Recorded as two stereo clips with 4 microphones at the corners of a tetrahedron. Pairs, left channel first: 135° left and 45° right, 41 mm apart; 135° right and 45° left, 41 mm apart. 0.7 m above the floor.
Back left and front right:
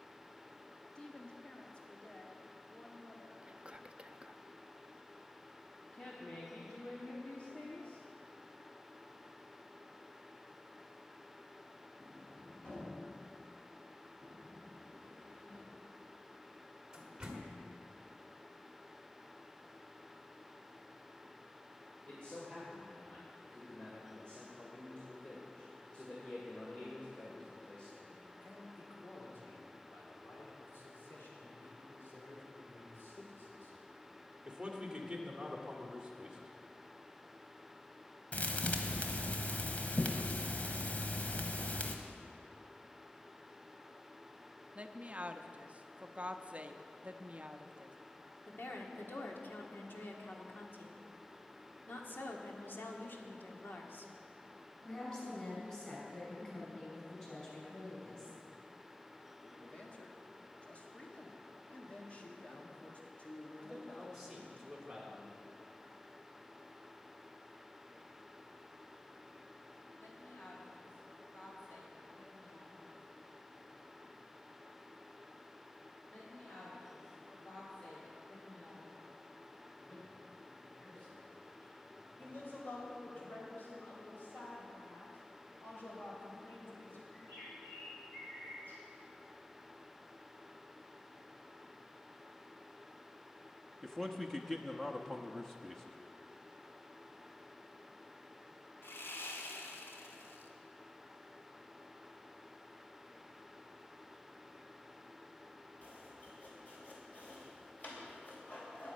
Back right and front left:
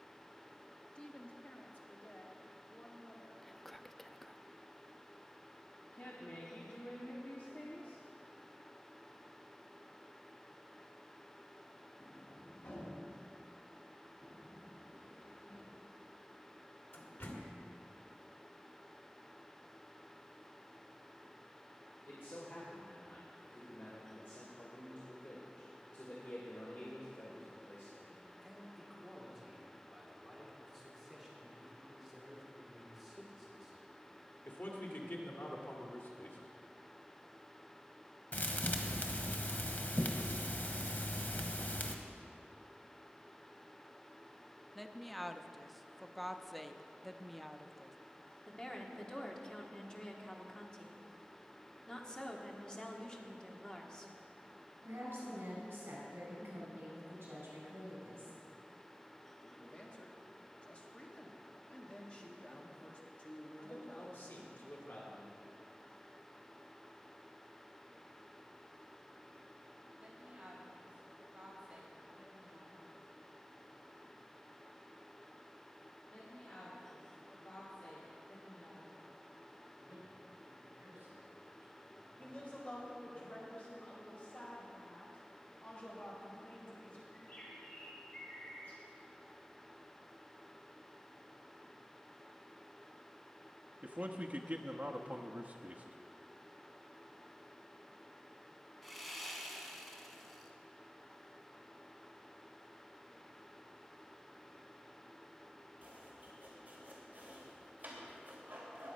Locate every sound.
0.9 s a woman speaking: straight behind, 1.0 m; by 3.3 s 170° right, 3 m
3.4 s whispering: 55° right, 0.5 m
5.9 s a woman speaking: 170° right, 1.2 m
12.0 s a sliding door: 155° right, 5.5 m
16.9 s a door slam: 120° right, 1.7 m
22.1 s a man speaking: 165° right, 2 m
28.4 s a man speaking: 135° left, 2 m
34.5 s a man speaking: 115° right, 2.0 m
38.3 s a thud: 175° right, 1.1 m
44.8 s a woman speaking: 50° right, 0.6 m
48.5 s a woman speaking: 155° left, 1.5 m
54.8 s a woman speaking: 70° left, 5.5 m
59.4 s a man speaking: 175° left, 1.6 m
63.6 s a man speaking: 130° right, 3 m
70.0 s a woman speaking: 105° left, 3.5 m
76.1 s a woman speaking: 175° right, 2 m
79.8 s a man speaking: 85° left, 5.5 m
82.2 s a woman speaking: 170° left, 3.5 m
87.1 s a bird: straight behind, 4.5 m
93.8 s a man speaking: 55° left, 0.7 m
98.8 s sawing: 135° left, 1.3 m
105.8 s chopping: 90° left, 3 m